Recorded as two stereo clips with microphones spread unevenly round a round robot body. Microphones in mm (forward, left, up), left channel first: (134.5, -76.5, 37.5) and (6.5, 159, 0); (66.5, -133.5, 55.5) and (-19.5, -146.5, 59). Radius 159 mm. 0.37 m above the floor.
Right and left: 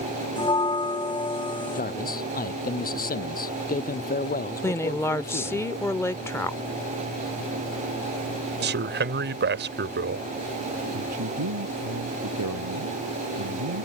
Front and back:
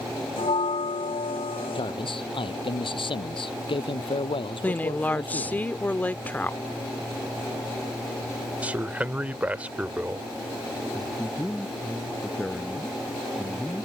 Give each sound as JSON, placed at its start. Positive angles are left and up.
{"t": 0.4, "sound": "a bell", "azimuth_deg": 10}
{"t": 1.8, "sound": "a man speaking", "azimuth_deg": -5}
{"t": 4.6, "sound": "a woman speaking", "azimuth_deg": 25}
{"t": 8.6, "sound": "a man speaking", "azimuth_deg": 115}
{"t": 10.9, "sound": "a man speaking", "azimuth_deg": 95}